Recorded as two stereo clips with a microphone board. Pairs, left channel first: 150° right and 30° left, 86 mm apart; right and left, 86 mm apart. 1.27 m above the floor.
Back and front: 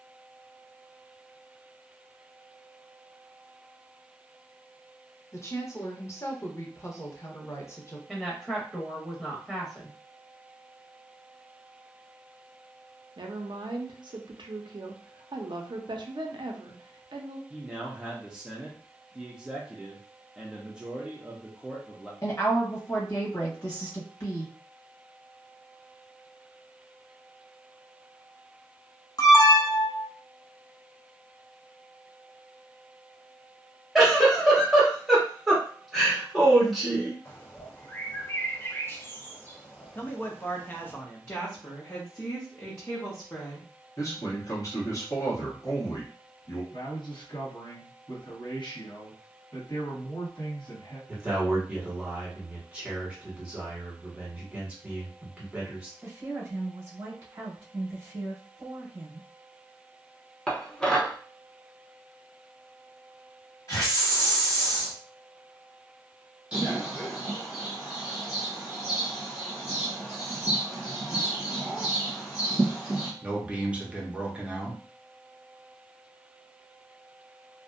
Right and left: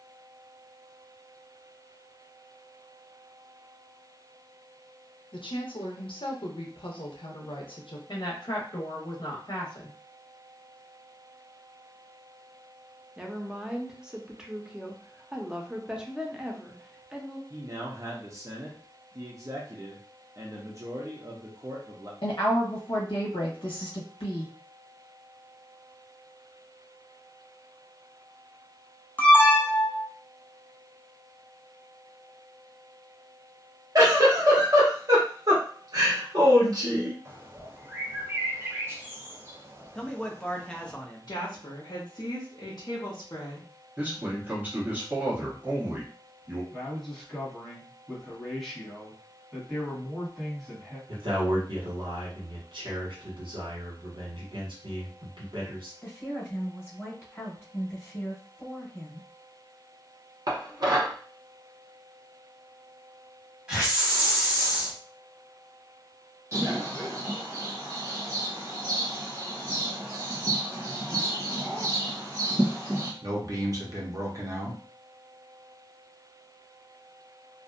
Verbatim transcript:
The chancellor himself would be puzzled how to write such a... And that trapdoor was not fastened. Never mind, said Petruchio. I love her better than ever, and will... He now had the Senate, the executive, and a majority of the court of... La An hour before daybreak, this is to be. Oh, gee. Tell me what Bart has on him. Jasper had seized a table spread. His claim comes to his father only. You I was discovering, with Horatio, that there were more things in heaven. If thou wert yet alive, and yet cherished a desire of revenge against me, it would be better. The fear of him was wiped out in the fear for him. No beams have been broken out.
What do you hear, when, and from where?
5.3 s a woman speaking: 95° right, 0.7 m
8.1 s a woman speaking: 65° right, 0.7 m
13.2 s a woman speaking: 10° left, 0.5 m
17.5 s a man speaking: 105° left, 0.6 m
22.2 s a woman speaking: 100° right, 1.1 m
29.2 s an alarm: 150° right, 0.6 m
34.0 s a giggle: 120° left, 1.0 m
37.2 s a bird: 150° left, 0.5 m
40.0 s a man speaking: 145° right, 0.5 m
41.3 s a woman speaking: 100° right, 0.7 m
44.0 s a man speaking: 160° left, 1.1 m
46.7 s a man speaking: straight behind, 1.4 m
51.1 s a man speaking: 105° left, 1.4 m
56.0 s a woman speaking: 20° right, 0.8 m
60.5 s dishes clattering: 130° left, 0.7 m
63.7 s a hiss: 165° left, 1.8 m
66.5 s a bird: 100° left, 1.2 m
73.2 s a man speaking: 100° left, 0.7 m